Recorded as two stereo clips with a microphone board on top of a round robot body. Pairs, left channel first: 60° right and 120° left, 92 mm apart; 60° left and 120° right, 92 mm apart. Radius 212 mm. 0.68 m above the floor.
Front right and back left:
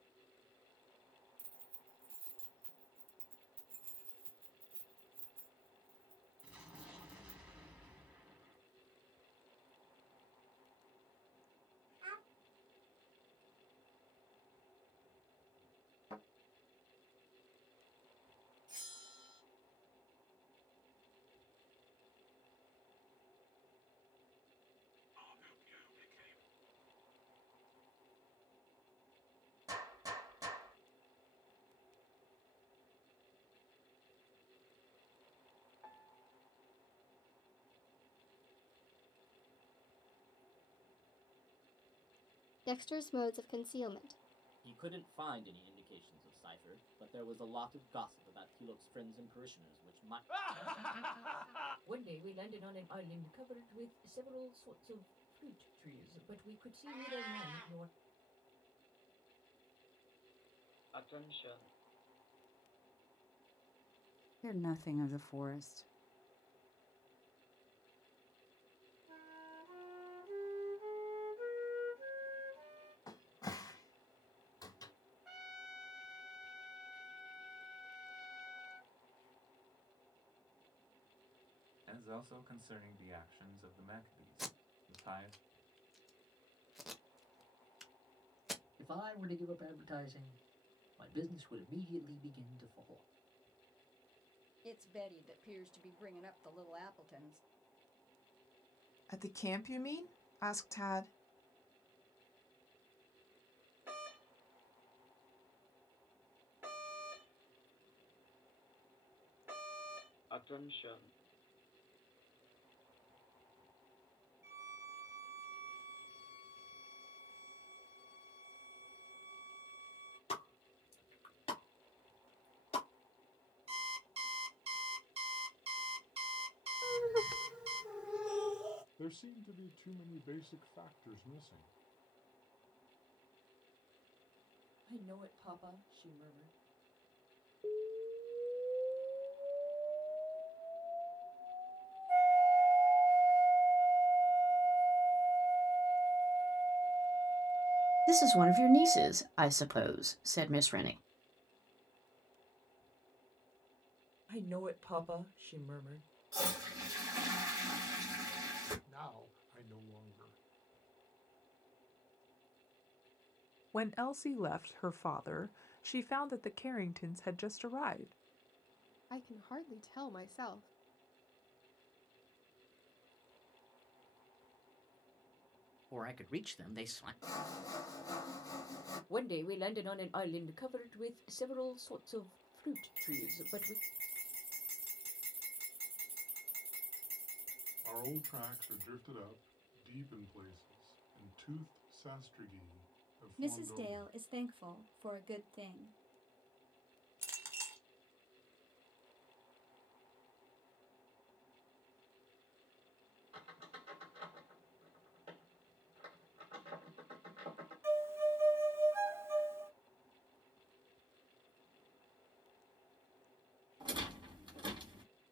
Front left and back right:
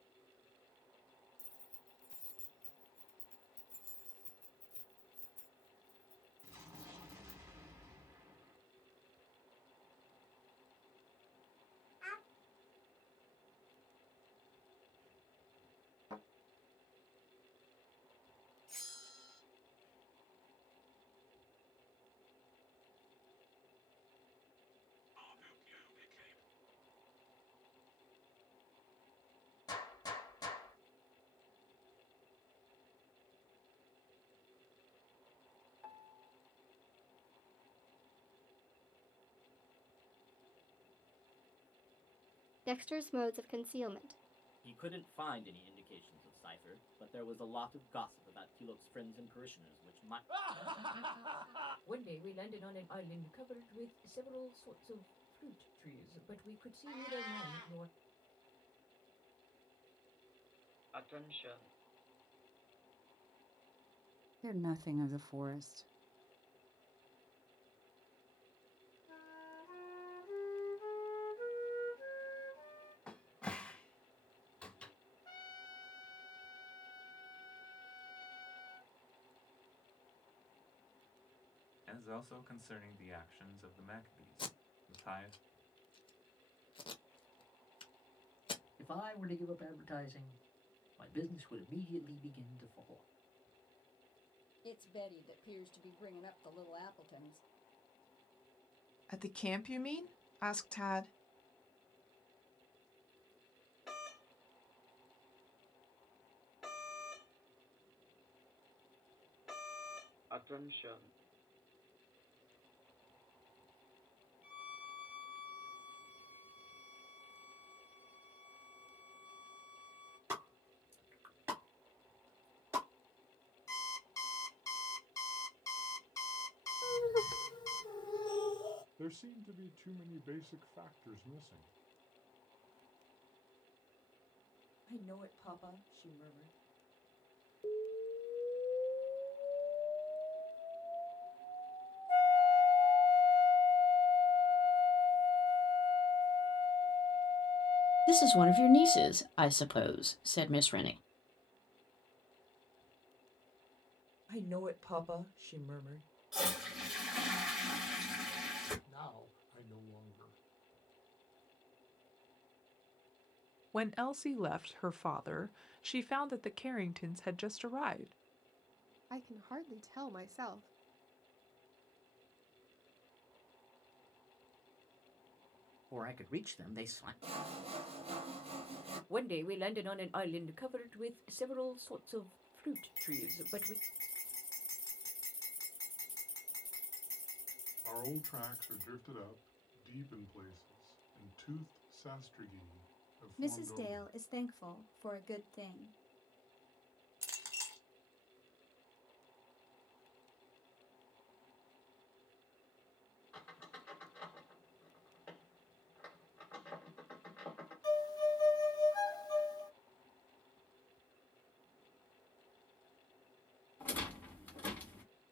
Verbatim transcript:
Dexter's modes of concealment. He couldn't find any indications of Cypher, but there was a lot of gossip about Keloq's friends and parishioners, which might... One day we landed on an island covered with several sorts of fruit trees, but we could see neither land nor... Attention. They're nothing of the forest. And is also concerning the actions of the Maccabees. Matthias? If I were to give up advertising, my business would immediately begin to fall. It's Betty that appears to be bringing up the little Appletons. At the camp, you mean? Asked Tad. Attention. There seem to be too many basic factors missing. I know it, Papa, she murmured. This is one of your nieces, I suppose, said Miss Rennie. I know it, Papa, she murmured. Now, I no longer. When Elsie left her father, she found that the Carringtons had just arrived. I can hardly tell myself. Before I could reach them, they slapped. One day we landed on an island covered with several sorts of fruit trees, but we... Our old tracks are drifted up, deep in places, and toothed sastrugi have Missus formed Dale over. Is thankful for a good thing.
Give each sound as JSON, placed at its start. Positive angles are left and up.
{"t": 1.4, "sound": "keys jangling", "azimuth_deg": 110, "distance_m": 1.3}
{"t": 6.4, "sound": "an explosion", "azimuth_deg": -170, "distance_m": 1.4}
{"t": 12.0, "sound": "a child speaking", "azimuth_deg": 150, "distance_m": 0.5}
{"t": 16.1, "sound": "a thud", "azimuth_deg": -75, "distance_m": 1.0}
{"t": 18.7, "sound": "a bell", "azimuth_deg": 145, "distance_m": 1.3}
{"t": 25.2, "sound": "whispering", "azimuth_deg": 160, "distance_m": 1.2}
{"t": 29.7, "sound": "a gunshot", "azimuth_deg": 85, "distance_m": 1.4}
{"t": 35.8, "sound": "a piano", "azimuth_deg": 175, "distance_m": 1.4}
{"t": 42.7, "sound": "a woman speaking", "azimuth_deg": -45, "distance_m": 0.5}
{"t": 44.6, "sound": "a man speaking", "azimuth_deg": 125, "distance_m": 0.9}
{"t": 50.3, "sound": "laughter", "azimuth_deg": -140, "distance_m": 0.9}
{"t": 51.9, "sound": "a woman speaking", "azimuth_deg": 115, "distance_m": 1.2}
{"t": 56.9, "sound": "a cat meowing", "azimuth_deg": -165, "distance_m": 0.7}
{"t": 60.9, "sound": "a man speaking", "azimuth_deg": -45, "distance_m": 0.6}
{"t": 64.4, "sound": "a woman speaking", "azimuth_deg": -95, "distance_m": 0.6}
{"t": 69.1, "sound": "a flute", "azimuth_deg": 105, "distance_m": 1.1}
{"t": 73.1, "sound": "a cupboard door", "azimuth_deg": -15, "distance_m": 0.6}
{"t": 75.2, "sound": "a trumpet", "azimuth_deg": 35, "distance_m": 1.0}
{"t": 81.9, "sound": "a man speaking", "azimuth_deg": 150, "distance_m": 1.2}
{"t": 84.4, "sound": "tape being pulled", "azimuth_deg": 30, "distance_m": 0.7}
{"t": 88.8, "sound": "a man speaking", "azimuth_deg": 130, "distance_m": 1.6}
{"t": 94.6, "sound": "a woman speaking", "azimuth_deg": 40, "distance_m": 0.9}
{"t": 99.1, "sound": "a woman speaking", "azimuth_deg": -15, "distance_m": 0.8}
{"t": 103.9, "sound": "a doorbell", "azimuth_deg": 155, "distance_m": 1.7}
{"t": 110.3, "sound": "a man speaking", "azimuth_deg": -75, "distance_m": 0.6}
{"t": 114.4, "sound": "a violin", "azimuth_deg": 175, "distance_m": 1.2}
{"t": 120.3, "sound": "a pop", "azimuth_deg": -55, "distance_m": 0.6}
{"t": 123.7, "sound": "an alarm clock", "azimuth_deg": 120, "distance_m": 0.6}
{"t": 126.8, "sound": "laughter", "azimuth_deg": 40, "distance_m": 0.6}
{"t": 129.0, "sound": "a man speaking", "azimuth_deg": -70, "distance_m": 0.6}
{"t": 134.9, "sound": "a woman speaking", "azimuth_deg": 110, "distance_m": 1.2}
{"t": 137.6, "sound": "an explosion", "azimuth_deg": 50, "distance_m": 1.2}
{"t": 142.1, "sound": "a flute", "azimuth_deg": 45, "distance_m": 1.0}
{"t": 148.1, "sound": "a woman speaking", "azimuth_deg": 70, "distance_m": 0.8}
{"t": 154.3, "sound": "a woman speaking", "azimuth_deg": -175, "distance_m": 0.9}
{"t": 156.3, "sound": "a toilet flushing", "azimuth_deg": 155, "distance_m": 1.4}
{"t": 158.9, "sound": "a man speaking", "azimuth_deg": 35, "distance_m": 1.0}
{"t": 163.7, "sound": "a woman speaking", "azimuth_deg": -40, "distance_m": 0.5}
{"t": 169.1, "sound": "a woman speaking", "azimuth_deg": -80, "distance_m": 0.5}
{"t": 175.9, "sound": "a man speaking", "azimuth_deg": -150, "distance_m": 0.8}
{"t": 177.2, "sound": "sawing", "azimuth_deg": -115, "distance_m": 0.6}
{"t": 179.1, "sound": "a woman speaking", "azimuth_deg": -60, "distance_m": 0.8}
{"t": 182.8, "sound": "cutlery clinking", "azimuth_deg": 110, "distance_m": 1.4}
{"t": 187.8, "sound": "a man speaking", "azimuth_deg": 100, "distance_m": 1.5}
{"t": 193.4, "sound": "a woman speaking", "azimuth_deg": 105, "distance_m": 0.9}
{"t": 197.2, "sound": "a clink", "azimuth_deg": 180, "distance_m": 0.9}
{"t": 203.3, "sound": "a squeak", "azimuth_deg": 130, "distance_m": 0.9}
{"t": 207.8, "sound": "a violin", "azimuth_deg": 70, "distance_m": 0.7}
{"t": 213.8, "sound": "a rattle", "azimuth_deg": 125, "distance_m": 1.6}